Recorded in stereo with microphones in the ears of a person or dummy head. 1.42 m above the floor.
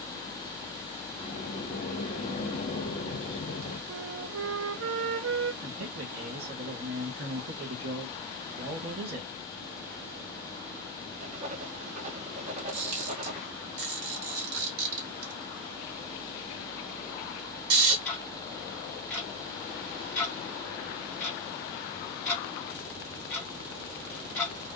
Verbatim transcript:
And Pickwick eh? said the little man, turning quickly to Joe. Well, what is it?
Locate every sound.
1.2 s a sliding door: 20° left (ahead or behind), 0.7 m
3.9 s a flute: 70° right (ahead or behind), 0.5 m
5.6 s a man speaking: 85° right, 1.2 m
11.2 s writing: 30° right (ahead or behind), 0.8 m
12.6 s a camera shutter: 70° right (ahead or behind), 0.9 m
18.1 s ticking: centre (ahead or behind), 0.6 m